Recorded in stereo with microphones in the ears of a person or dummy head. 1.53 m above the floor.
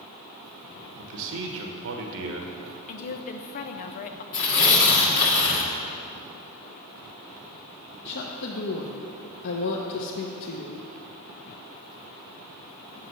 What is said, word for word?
The siege of Polydia. And you have been fretting over it. Shut the door. I want to speak to you.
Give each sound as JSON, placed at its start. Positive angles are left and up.
{"t": 1.0, "sound": "a man speaking", "side_deg": -65, "distance_m": 1.2}
{"t": 2.9, "sound": "a woman speaking", "side_deg": 35, "distance_m": 0.7}
{"t": 4.3, "sound": "tearing paper", "side_deg": 60, "distance_m": 1.8}
{"t": 8.1, "sound": "a woman speaking", "side_deg": 65, "distance_m": 1.0}